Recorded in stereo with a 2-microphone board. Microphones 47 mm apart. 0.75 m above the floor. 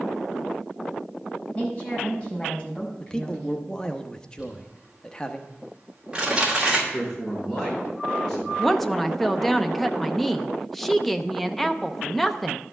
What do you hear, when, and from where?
1.5 s a woman speaking: 25° left (ahead or behind), 4.5 m
3.0 s a man speaking: 15° left (ahead or behind), 0.7 m
4.4 s crumpling: 15° right (ahead or behind), 2 m
6.9 s a man speaking: 15° left (ahead or behind), 6 m
8.6 s a woman speaking: 5° left (ahead or behind), 0.5 m